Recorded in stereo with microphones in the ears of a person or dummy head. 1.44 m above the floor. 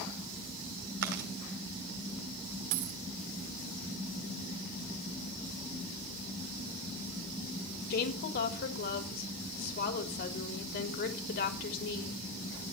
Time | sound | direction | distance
1.0 | chewing | 50° right (ahead or behind) | 1.6 m
2.7 | a dropped coin | 55° right (ahead or behind) | 1.3 m
7.9 | a woman speaking | 55° left (ahead or behind) | 3 m